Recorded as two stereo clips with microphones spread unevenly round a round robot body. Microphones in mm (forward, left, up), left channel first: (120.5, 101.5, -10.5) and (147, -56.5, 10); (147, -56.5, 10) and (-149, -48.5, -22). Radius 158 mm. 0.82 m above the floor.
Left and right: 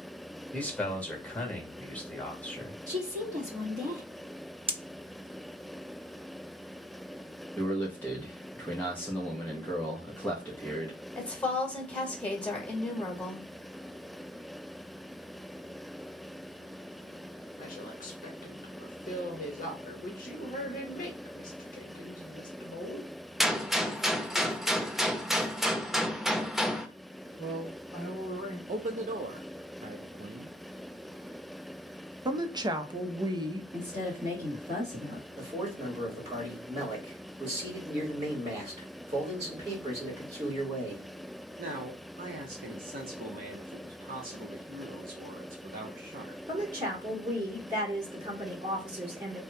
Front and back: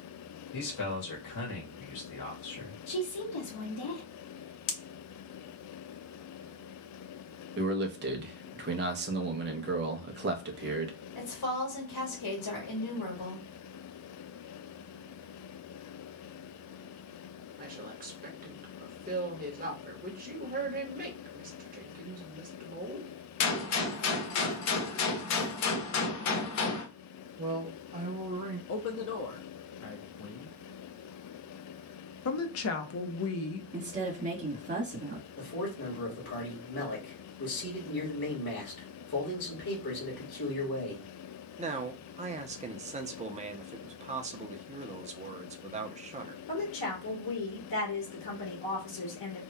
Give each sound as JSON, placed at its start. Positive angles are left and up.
{"t": 0.5, "sound": "a man speaking", "azimuth_deg": 25, "distance_m": 1.5}
{"t": 2.9, "sound": "a woman speaking", "azimuth_deg": -10, "distance_m": 1.1}
{"t": 4.7, "sound": "a pop", "azimuth_deg": -20, "distance_m": 0.9}
{"t": 7.6, "sound": "a man speaking", "azimuth_deg": 165, "distance_m": 0.5}
{"t": 11.2, "sound": "a woman speaking", "azimuth_deg": 25, "distance_m": 1.4}
{"t": 17.6, "sound": "a woman speaking", "azimuth_deg": 120, "distance_m": 0.8}
{"t": 23.4, "sound": "a gunshot", "azimuth_deg": 5, "distance_m": 0.7}
{"t": 27.4, "sound": "a man speaking", "azimuth_deg": 160, "distance_m": 0.8}
{"t": 28.7, "sound": "a man speaking", "azimuth_deg": -35, "distance_m": 0.6}
{"t": 32.2, "sound": "a woman speaking", "azimuth_deg": -20, "distance_m": 0.6}
{"t": 33.7, "sound": "a woman speaking", "azimuth_deg": -140, "distance_m": 1.4}
{"t": 35.4, "sound": "a man speaking", "azimuth_deg": -25, "distance_m": 1.4}
{"t": 41.6, "sound": "a man speaking", "azimuth_deg": -120, "distance_m": 0.5}
{"t": 46.5, "sound": "a woman speaking", "azimuth_deg": -15, "distance_m": 1.3}